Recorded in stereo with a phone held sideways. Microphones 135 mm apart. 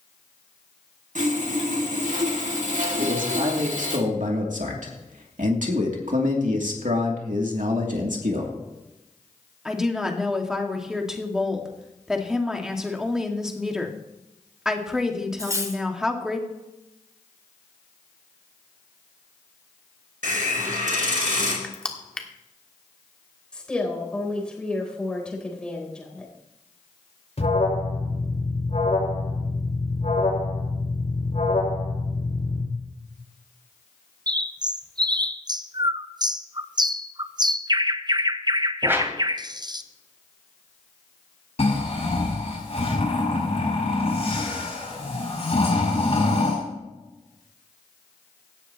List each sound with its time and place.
1.1 s sawing: 70° right (ahead or behind), 2.5 m
3.0 s a man speaking: 70° right (ahead or behind), 2.5 m
9.7 s a woman speaking: 5° right (ahead or behind), 2 m
15.4 s cutlery clinking: 25° right (ahead or behind), 1.9 m
20.2 s a hiss: 80° right, 4.5 m
21.6 s crushing: 5° left (ahead or behind), 1.4 m
23.5 s a woman speaking: 5° left (ahead or behind), 4 m
27.4 s an alarm: 55° left (ahead or behind), 5.5 m
34.3 s a bird: 30° right (ahead or behind), 0.6 m
38.8 s a whoosh: 15° right (ahead or behind), 2.5 m
41.6 s snoring: 50° left (ahead or behind), 5.5 m